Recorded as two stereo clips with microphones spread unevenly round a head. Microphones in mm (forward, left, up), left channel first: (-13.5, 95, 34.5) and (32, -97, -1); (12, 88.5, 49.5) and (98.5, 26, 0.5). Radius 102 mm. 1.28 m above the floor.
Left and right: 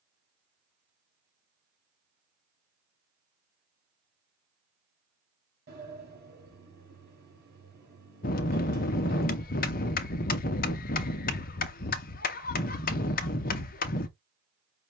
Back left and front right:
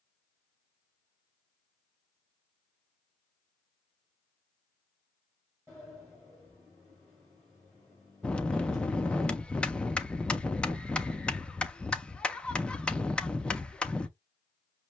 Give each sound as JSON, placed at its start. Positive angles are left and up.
{"t": 5.7, "sound": "a sliding door", "azimuth_deg": -125, "distance_m": 2.5}
{"t": 8.2, "sound": "a bell", "azimuth_deg": 90, "distance_m": 0.5}